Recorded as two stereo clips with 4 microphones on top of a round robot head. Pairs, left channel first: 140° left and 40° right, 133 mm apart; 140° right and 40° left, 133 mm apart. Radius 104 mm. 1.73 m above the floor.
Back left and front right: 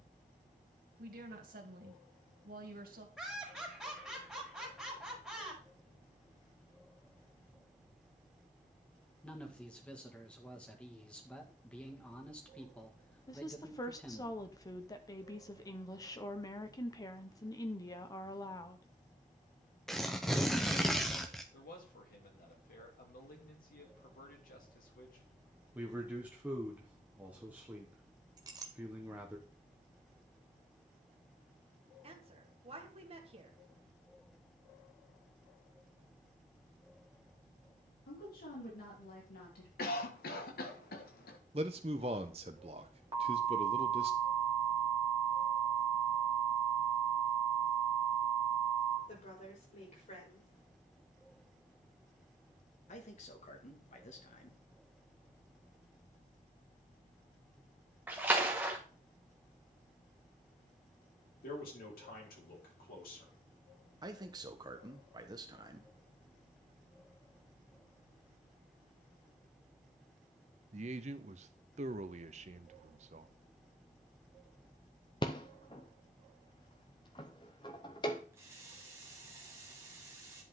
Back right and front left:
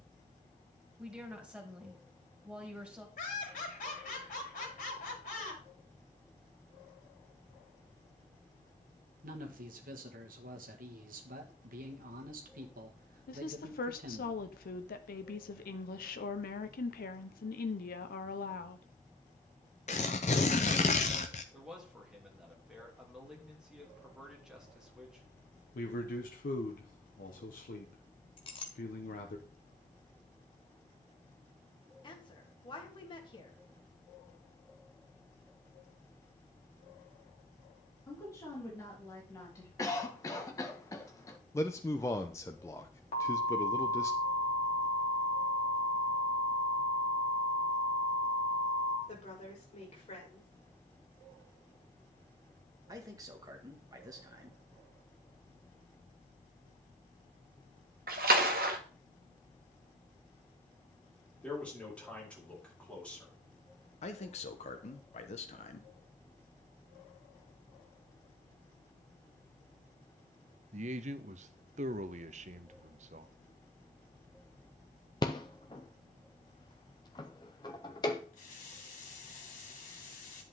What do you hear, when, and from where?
1.0 s a woman speaking: 45° right, 2.5 m
3.2 s laughter: 130° right, 5.5 m
9.2 s a man speaking: 60° left, 1.6 m
13.3 s a woman speaking: 155° right, 1.0 m
19.9 s tearing paper: 130° right, 0.5 m
21.5 s a man speaking: 125° left, 3 m
25.8 s a man speaking: 115° right, 1.0 m
28.4 s a clink: 95° right, 0.8 m
32.0 s a woman speaking: 85° right, 2 m
38.1 s a woman speaking: 150° left, 3.5 m
39.8 s a cough: 150° left, 1.5 m
41.5 s a man speaking: 75° right, 0.7 m
43.1 s an alarm: 100° right, 2 m
49.1 s a woman speaking: straight behind, 5.5 m
52.9 s a man speaking: 105° left, 1.7 m
58.1 s a splash: 40° left, 1.0 m
61.4 s a man speaking: 135° left, 4.5 m
64.0 s a man speaking: 100° right, 1.2 m
70.7 s a man speaking: straight ahead, 0.5 m
75.2 s a rattle: straight behind, 0.5 m
78.3 s a running tap: 110° right, 2.0 m